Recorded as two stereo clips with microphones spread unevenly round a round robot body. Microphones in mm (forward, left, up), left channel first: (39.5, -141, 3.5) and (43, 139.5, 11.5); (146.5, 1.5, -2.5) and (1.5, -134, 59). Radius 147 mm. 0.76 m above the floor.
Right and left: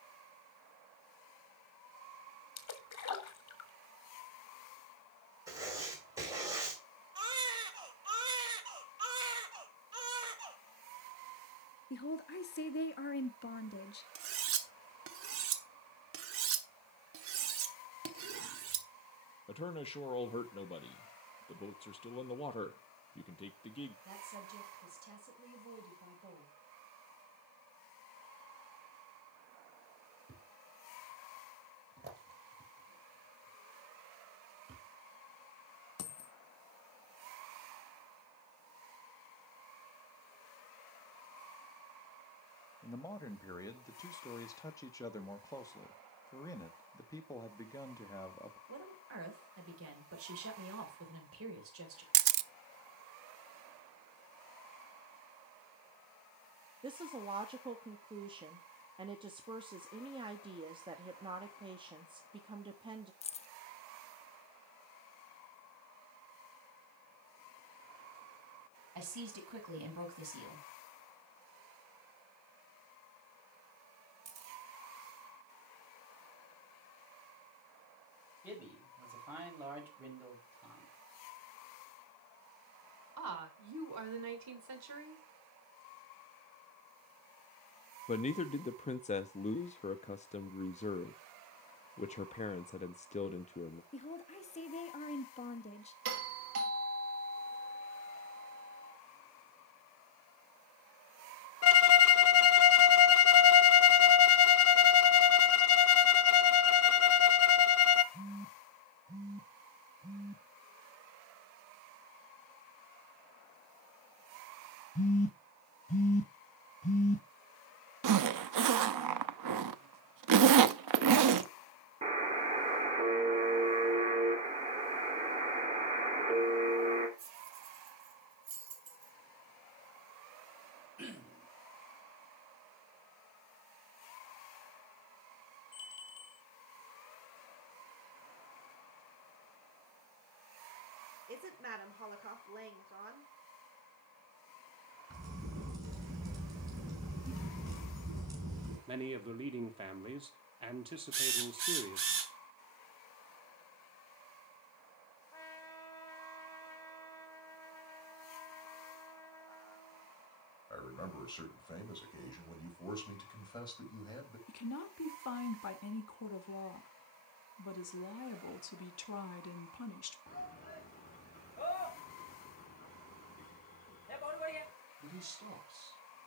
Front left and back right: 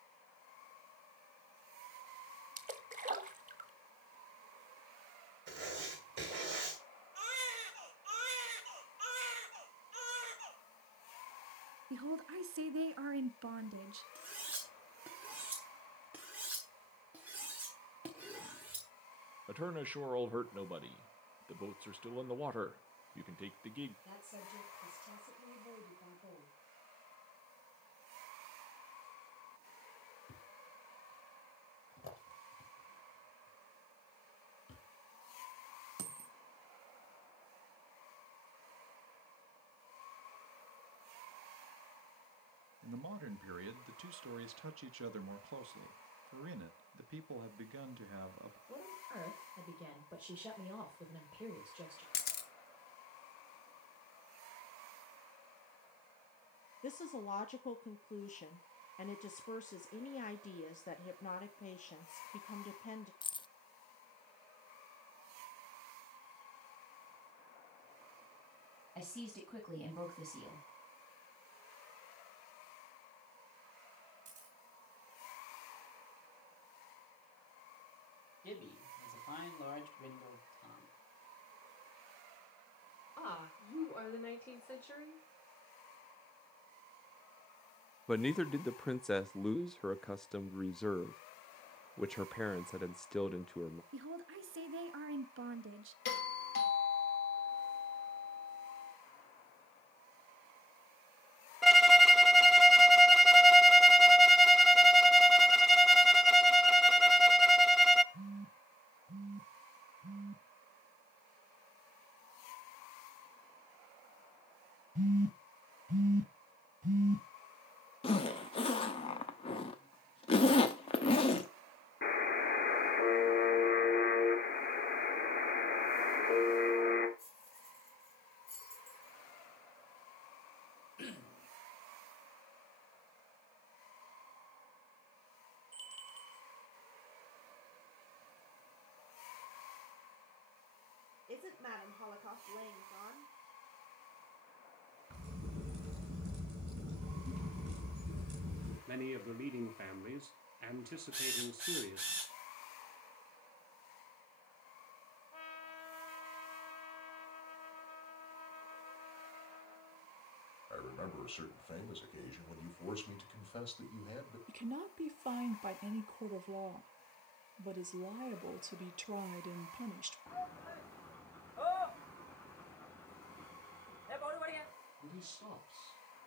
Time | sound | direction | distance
2.6 | a splash | 80° right | 1.6 m
5.5 | writing | 170° left | 2.5 m
7.2 | a baby crying | 165° left | 1.0 m
11.9 | a woman speaking | 140° right | 1.0 m
14.2 | cutlery clinking | 135° left | 1.2 m
19.5 | a man speaking | 35° right | 0.8 m
24.1 | a woman speaking | 150° left | 4 m
30.3 | a thud | 35° left | 3.5 m
36.0 | a dropped coin | 130° right | 0.8 m
42.8 | a man speaking | 165° right | 0.9 m
48.7 | a woman speaking | 135° left | 3 m
52.1 | a camera shutter | 100° left | 0.6 m
56.8 | a woman speaking | 20° left | 1.2 m
63.2 | keys jangling | 20° right | 0.6 m
69.0 | a woman speaking | 130° left | 4.5 m
74.2 | a camera shutter | 160° left | 2 m
78.4 | a man speaking | 5° left | 5.5 m
83.2 | a woman speaking | 120° left | 3 m
88.1 | a man speaking | 30° right | 0.6 m
93.9 | a woman speaking | 150° right | 1.0 m
96.0 | a doorbell | 55° left | 3 m
101.6 | a violin | 55° right | 0.6 m
108.1 | a phone buzzing | 165° left | 0.7 m
115.0 | a phone buzzing | 150° right | 0.8 m
118.0 | a zipper | 100° left | 0.8 m
122.0 | a buzzer | 25° left | 3 m
127.2 | keys jangling | 110° left | 3.5 m
131.0 | throat clearing | 5° left | 6 m
135.7 | a bell | 80° right | 1.4 m
141.3 | a woman speaking | 150° left | 2.5 m
145.1 | a crack | 170° left | 4.5 m
148.9 | a man speaking | 160° left | 1.3 m
151.1 | a drill | 140° left | 2 m
155.3 | a trumpet | 10° right | 3 m
160.7 | a man speaking | 15° right | 3.5 m
164.5 | a woman speaking | 80° right | 1.4 m
170.3 | a shout | 30° right | 2.0 m
175.0 | a man speaking | 150° left | 3.5 m